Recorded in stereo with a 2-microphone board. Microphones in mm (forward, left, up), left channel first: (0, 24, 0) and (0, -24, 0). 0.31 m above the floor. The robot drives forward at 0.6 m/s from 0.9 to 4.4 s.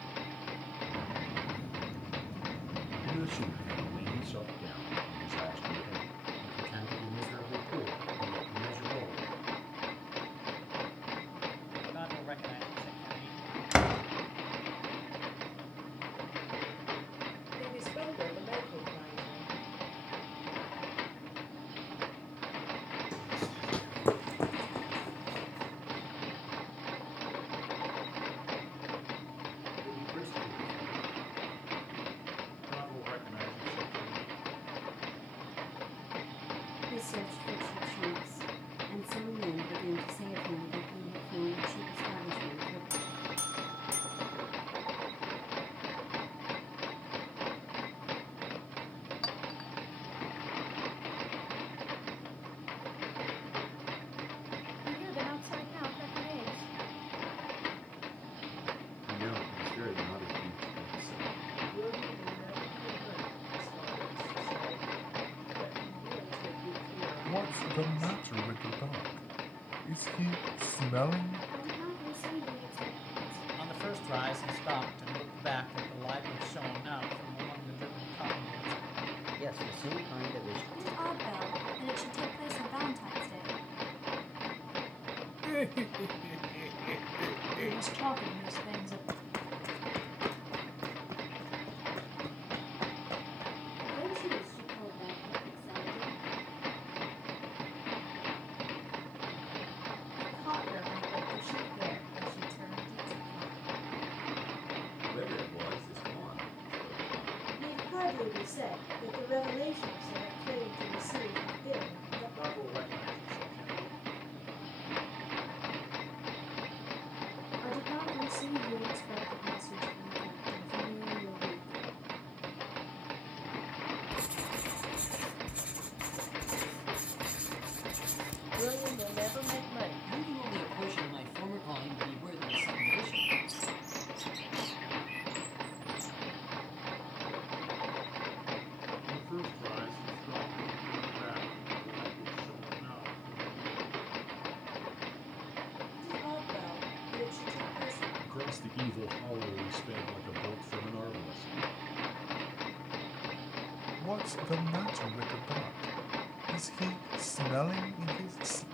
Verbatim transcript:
You assume laying yourself down in this last year, you can be miserably poor and yet miserable. God will recognize this activity. Then you spoke of the medical advisor. He searched for cheap shoes, and some men began to say of him that he had found a cheap establishment for I hear that outside now cracking eggs. I know, it's very not a huge episode. What's the matter with the dog? Is he smelling? On the first rise, he stopped and looked back at the light which shone out from among the driven cottonwoods. Yes, the same kind that was... It's an odd bell, and it should take place on Valentine's Day. He was talking those things up. Be said that the revelations that have claimed to receive have been that God will recognize himself. I did not receive the expected message from the captain for nearly a week. William will never make money. Moving only a portion of my former calling to be worthy of second edition. Across the evil hollow we sped like a bolt from an arbalist. What's the matter with the dog? Is he smelling in his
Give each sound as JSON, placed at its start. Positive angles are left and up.
{"t": 3.0, "sound": "a man speaking", "side_deg": -5, "distance_m": 3.0}
{"t": 6.4, "sound": "a man speaking", "side_deg": -50, "distance_m": 3.5}
{"t": 11.9, "sound": "a man speaking", "side_deg": 30, "distance_m": 1.8}
{"t": 13.7, "sound": "a door slam", "side_deg": -20, "distance_m": 0.9}
{"t": 17.6, "sound": "a woman speaking", "side_deg": -10, "distance_m": 6.0}
{"t": 23.1, "sound": "running footsteps", "side_deg": -20, "distance_m": 0.9}
{"t": 29.8, "sound": "a man speaking", "side_deg": -55, "distance_m": 3.0}
{"t": 32.7, "sound": "a man speaking", "side_deg": 45, "distance_m": 3.0}
{"t": 36.9, "sound": "a woman speaking", "side_deg": 0, "distance_m": 5.5}
{"t": 42.9, "sound": "a buzzer", "side_deg": -55, "distance_m": 1.4}
{"t": 49.2, "sound": "a clink", "side_deg": 20, "distance_m": 0.7}
{"t": 54.9, "sound": "a woman speaking", "side_deg": -30, "distance_m": 1.7}
{"t": 59.1, "sound": "a man speaking", "side_deg": -30, "distance_m": 3.0}
{"t": 61.7, "sound": "a woman speaking", "side_deg": 65, "distance_m": 5.5}
{"t": 67.2, "sound": "a man speaking", "side_deg": 35, "distance_m": 1.1}
{"t": 71.5, "sound": "a woman speaking", "side_deg": -40, "distance_m": 4.0}
{"t": 73.6, "sound": "a man speaking", "side_deg": -5, "distance_m": 1.8}
{"t": 79.4, "sound": "a man speaking", "side_deg": -25, "distance_m": 1.5}
{"t": 80.7, "sound": "a woman speaking", "side_deg": 0, "distance_m": 2.5}
{"t": 85.4, "sound": "laughter", "side_deg": 5, "distance_m": 1.0}
{"t": 87.6, "sound": "a woman speaking", "side_deg": -10, "distance_m": 2.0}
{"t": 89.1, "sound": "footsteps", "side_deg": -55, "distance_m": 0.7}
{"t": 93.8, "sound": "a woman speaking", "side_deg": 65, "distance_m": 4.5}
{"t": 100.2, "sound": "a woman speaking", "side_deg": -60, "distance_m": 2.5}
{"t": 105.1, "sound": "a man speaking", "side_deg": 65, "distance_m": 4.5}
{"t": 107.5, "sound": "a woman speaking", "side_deg": 70, "distance_m": 4.0}
{"t": 112.4, "sound": "a man speaking", "side_deg": 65, "distance_m": 7.5}
{"t": 117.6, "sound": "a woman speaking", "side_deg": 65, "distance_m": 4.5}
{"t": 124.1, "sound": "writing", "side_deg": -25, "distance_m": 1.0}
{"t": 128.6, "sound": "a woman speaking", "side_deg": -30, "distance_m": 1.6}
{"t": 130.1, "sound": "a man speaking", "side_deg": -15, "distance_m": 2.5}
{"t": 132.5, "sound": "a bird", "side_deg": -5, "distance_m": 0.8}
{"t": 139.0, "sound": "a man speaking", "side_deg": -25, "distance_m": 5.0}
{"t": 146.0, "sound": "a woman speaking", "side_deg": 60, "distance_m": 7.5}
{"t": 148.2, "sound": "a man speaking", "side_deg": 10, "distance_m": 3.0}
{"t": 154.0, "sound": "a man speaking", "side_deg": 5, "distance_m": 1.0}